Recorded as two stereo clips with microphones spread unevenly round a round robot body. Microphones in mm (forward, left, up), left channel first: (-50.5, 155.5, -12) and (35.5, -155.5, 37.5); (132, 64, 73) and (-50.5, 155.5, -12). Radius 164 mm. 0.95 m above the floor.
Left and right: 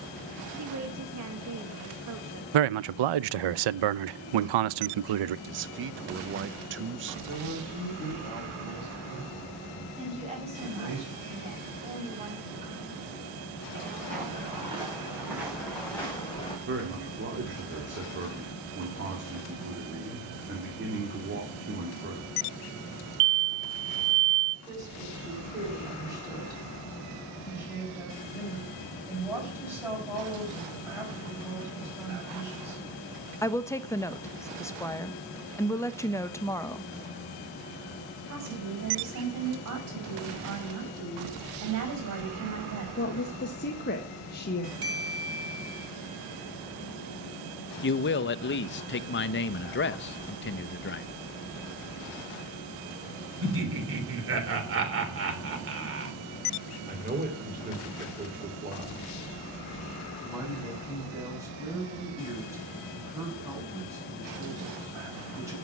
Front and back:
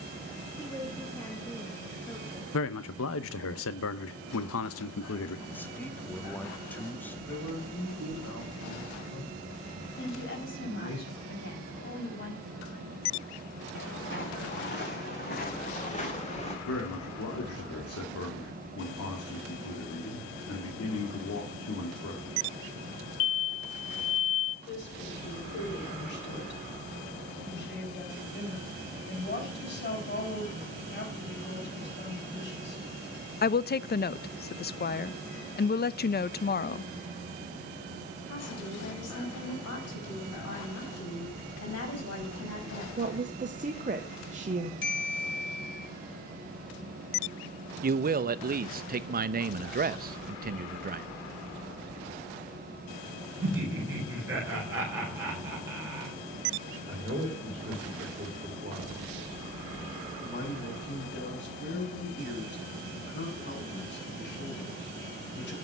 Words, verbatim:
Very much obliged to her, said Bernard, when Coniston concluded. His feet were like two spoons. Thank you ever so much for all your wonderful Very much obliged to her, said Bernard, when Coniston concluded reading, and beginning to walk to and fro. This was clearly understood. And Jane got up dinner and washed herself all over after the Lord was done the dishes. I will take the note, said the squire, and will let you know tomorrow. Possibly there is something you ought to do in our monthly, and that is why you cannot rest. What was the secret? She inquired. You will, at least, take my name and address, continued the dragon. I know it, Mister Squire. Hermione had King Darrow's hair on the ears, her countenance on the shoulders, which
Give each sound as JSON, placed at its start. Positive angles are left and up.
{"t": 0.6, "sound": "a woman speaking", "azimuth_deg": -115, "distance_m": 1.6}
{"t": 2.5, "sound": "a man speaking", "azimuth_deg": -70, "distance_m": 0.6}
{"t": 5.5, "sound": "a man speaking", "azimuth_deg": -130, "distance_m": 0.7}
{"t": 7.3, "sound": "a man speaking", "azimuth_deg": -75, "distance_m": 6.5}
{"t": 10.0, "sound": "a woman speaking", "azimuth_deg": -5, "distance_m": 6.5}
{"t": 13.8, "sound": "footsteps", "azimuth_deg": -10, "distance_m": 6.0}
{"t": 16.7, "sound": "a man speaking", "azimuth_deg": -15, "distance_m": 2.5}
{"t": 23.2, "sound": "an explosion", "azimuth_deg": -65, "distance_m": 0.6}
{"t": 24.7, "sound": "a woman speaking", "azimuth_deg": 5, "distance_m": 7.0}
{"t": 27.4, "sound": "a woman speaking", "azimuth_deg": 10, "distance_m": 7.0}
{"t": 33.4, "sound": "a woman speaking", "azimuth_deg": 30, "distance_m": 0.7}
{"t": 38.3, "sound": "a woman speaking", "azimuth_deg": -30, "distance_m": 5.5}
{"t": 43.0, "sound": "a woman speaking", "azimuth_deg": 150, "distance_m": 1.3}
{"t": 44.8, "sound": "a bell", "azimuth_deg": 5, "distance_m": 7.0}
{"t": 47.8, "sound": "a man speaking", "azimuth_deg": 155, "distance_m": 0.8}
{"t": 53.4, "sound": "laughter", "azimuth_deg": -125, "distance_m": 3.0}
{"t": 56.9, "sound": "a man speaking", "azimuth_deg": -140, "distance_m": 3.0}
{"t": 60.2, "sound": "a man speaking", "azimuth_deg": 5, "distance_m": 6.0}